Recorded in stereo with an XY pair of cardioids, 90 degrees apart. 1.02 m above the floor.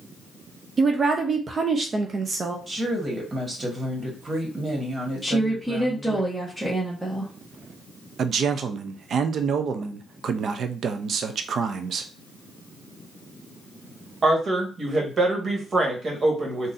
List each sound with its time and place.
0.8 s a woman speaking: 40° right, 0.8 m
2.7 s a woman speaking: 30° right, 2.0 m
5.2 s a woman speaking: 10° right, 1.3 m
8.2 s a man speaking: 65° right, 0.6 m
14.2 s a woman speaking: 45° right, 1.7 m